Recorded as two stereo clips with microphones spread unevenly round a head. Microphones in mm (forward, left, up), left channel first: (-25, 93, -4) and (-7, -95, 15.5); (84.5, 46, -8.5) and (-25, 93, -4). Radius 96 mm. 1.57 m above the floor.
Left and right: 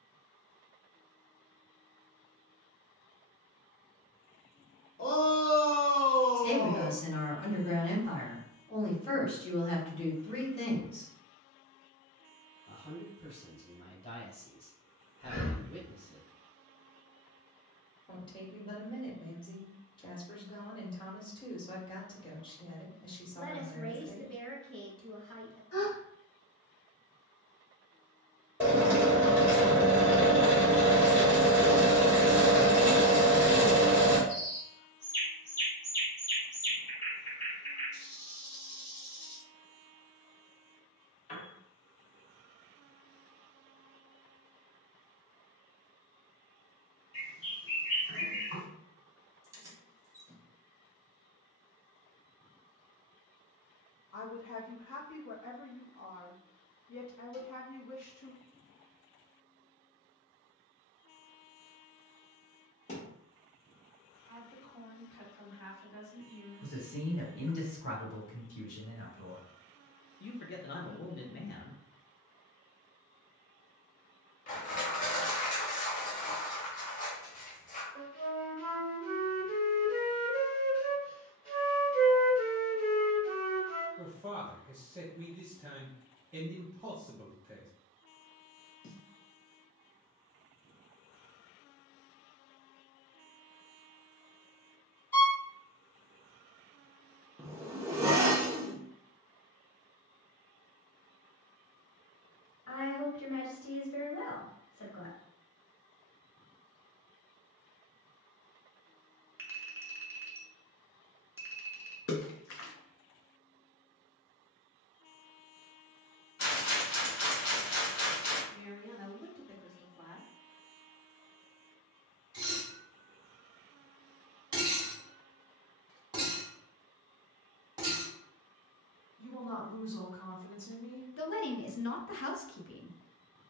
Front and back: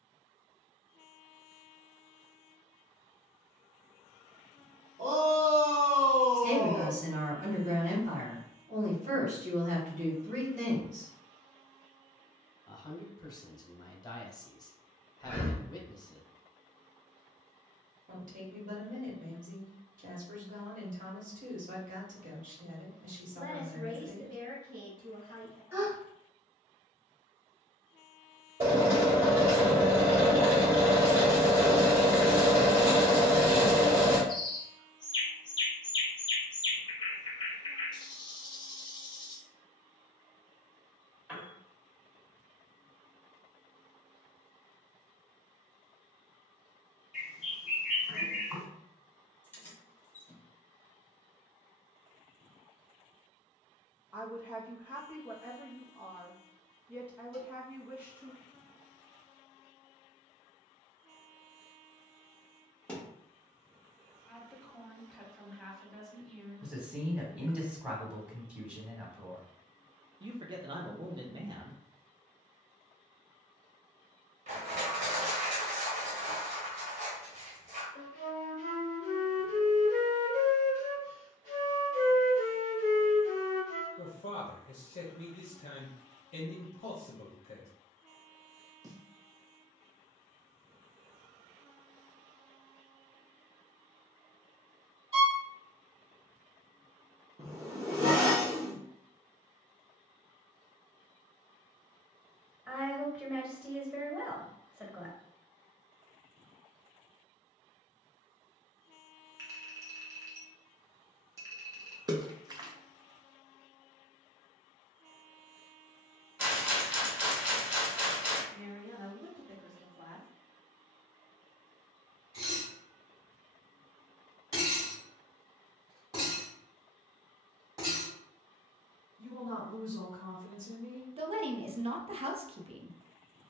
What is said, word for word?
Stay with us in our underground empire. Only first, you will have to do three things. A hundred persons in my diocese, having witnessed it. Won't take me but a minute, Mamsie. Jasper's gone and Thomas too, so I've got to go, she added as she saw Let her us mother raise hesitate. the barricade to a height of... I would have you happy wherever you are, yet I would have you wish to... Have the corn cut from half a dozen ears. It was a scene of indescribable confusion and uproar. You forget that I'm a wounded man. Your father has set me this time an impossible test. I hope your majesty is very well, said Gluck. Mariana lifted the crystal flask. You will not lose all confidence in me? The wedding is not the housekeeping.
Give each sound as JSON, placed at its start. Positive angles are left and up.
{"t": 5.0, "sound": "a shout", "azimuth_deg": 140, "distance_m": 0.9}
{"t": 6.3, "sound": "a woman speaking", "azimuth_deg": 160, "distance_m": 1.3}
{"t": 12.7, "sound": "a man speaking", "azimuth_deg": 35, "distance_m": 1.1}
{"t": 15.2, "sound": "breathing", "azimuth_deg": 45, "distance_m": 1.7}
{"t": 18.1, "sound": "a woman speaking", "azimuth_deg": 160, "distance_m": 1.2}
{"t": 23.4, "sound": "a woman speaking", "azimuth_deg": 180, "distance_m": 1.0}
{"t": 25.7, "sound": "a gasp", "azimuth_deg": 85, "distance_m": 1.0}
{"t": 28.6, "sound": "a drill", "azimuth_deg": -150, "distance_m": 1.2}
{"t": 34.3, "sound": "a bird", "azimuth_deg": 15, "distance_m": 1.0}
{"t": 41.3, "sound": "a piano", "azimuth_deg": 95, "distance_m": 1.4}
{"t": 47.1, "sound": "a bird", "azimuth_deg": 75, "distance_m": 1.9}
{"t": 49.4, "sound": "keys jangling", "azimuth_deg": -80, "distance_m": 0.7}
{"t": 54.1, "sound": "a woman speaking", "azimuth_deg": 80, "distance_m": 0.7}
{"t": 57.3, "sound": "a cowbell", "azimuth_deg": 160, "distance_m": 1.8}
{"t": 62.9, "sound": "a thud", "azimuth_deg": 55, "distance_m": 1.0}
{"t": 64.3, "sound": "a woman speaking", "azimuth_deg": 70, "distance_m": 1.4}
{"t": 66.6, "sound": "a man speaking", "azimuth_deg": 75, "distance_m": 1.5}
{"t": 70.2, "sound": "a man speaking", "azimuth_deg": 120, "distance_m": 0.5}
{"t": 74.5, "sound": "crushing", "azimuth_deg": 150, "distance_m": 1.2}
{"t": 78.0, "sound": "a flute", "azimuth_deg": -170, "distance_m": 1.4}
{"t": 84.0, "sound": "a man speaking", "azimuth_deg": -10, "distance_m": 0.6}
{"t": 88.8, "sound": "a snare drum", "azimuth_deg": 120, "distance_m": 0.9}
{"t": 95.1, "sound": "a violin", "azimuth_deg": 180, "distance_m": 1.6}
{"t": 97.4, "sound": "a zipper", "azimuth_deg": -150, "distance_m": 0.6}
{"t": 102.7, "sound": "a woman speaking", "azimuth_deg": 80, "distance_m": 1.5}
{"t": 109.4, "sound": "a clink", "azimuth_deg": -150, "distance_m": 0.5}
{"t": 112.1, "sound": "a splash", "azimuth_deg": 100, "distance_m": 0.6}
{"t": 116.4, "sound": "a rattle", "azimuth_deg": 85, "distance_m": 1.5}
{"t": 118.5, "sound": "a woman speaking", "azimuth_deg": 180, "distance_m": 1.0}
{"t": 122.3, "sound": "dishes clattering", "azimuth_deg": -145, "distance_m": 1.0}
{"t": 129.2, "sound": "a woman speaking", "azimuth_deg": 175, "distance_m": 1.4}
{"t": 131.2, "sound": "a woman speaking", "azimuth_deg": 115, "distance_m": 0.7}